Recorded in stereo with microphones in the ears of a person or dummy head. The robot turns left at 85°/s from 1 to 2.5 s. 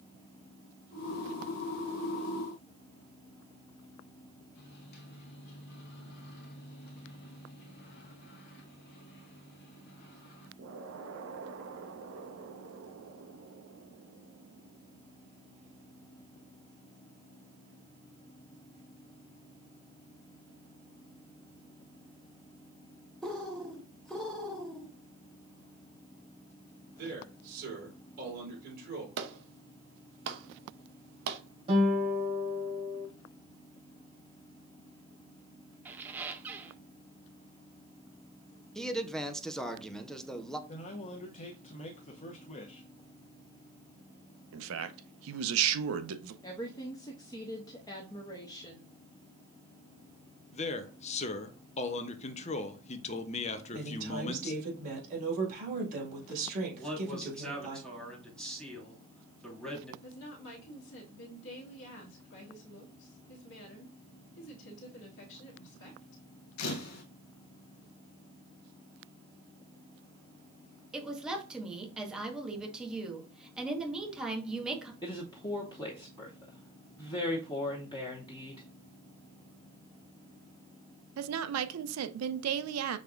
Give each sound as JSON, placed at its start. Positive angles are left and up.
{"t": 4.5, "sound": "a microwave", "side_deg": 60, "distance_m": 1.6}
{"t": 10.6, "sound": "an explosion", "side_deg": -65, "distance_m": 0.8}
{"t": 23.2, "sound": "a bird", "side_deg": 5, "distance_m": 1.0}
{"t": 26.9, "sound": "a man speaking", "side_deg": -55, "distance_m": 3.5}
{"t": 29.2, "sound": "a clap", "side_deg": -60, "distance_m": 0.8}
{"t": 31.7, "sound": "a guitar", "side_deg": -30, "distance_m": 2.0}
{"t": 35.9, "sound": "a squeak", "side_deg": -5, "distance_m": 0.6}
{"t": 38.8, "sound": "a man speaking", "side_deg": 0, "distance_m": 0.5}
{"t": 40.7, "sound": "a man speaking", "side_deg": 35, "distance_m": 0.7}
{"t": 44.5, "sound": "a man speaking", "side_deg": -75, "distance_m": 0.7}
{"t": 46.4, "sound": "a woman speaking", "side_deg": 15, "distance_m": 0.6}
{"t": 50.5, "sound": "a man speaking", "side_deg": 30, "distance_m": 0.6}
{"t": 53.7, "sound": "a woman speaking", "side_deg": -45, "distance_m": 3.5}
{"t": 56.8, "sound": "a man speaking", "side_deg": 5, "distance_m": 2.0}
{"t": 60.0, "sound": "a woman speaking", "side_deg": 65, "distance_m": 1.5}
{"t": 66.6, "sound": "a camera shutter", "side_deg": 80, "distance_m": 0.8}
{"t": 70.9, "sound": "a woman speaking", "side_deg": -5, "distance_m": 1.2}
{"t": 75.0, "sound": "a woman speaking", "side_deg": 20, "distance_m": 0.8}
{"t": 81.2, "sound": "a woman speaking", "side_deg": -85, "distance_m": 0.5}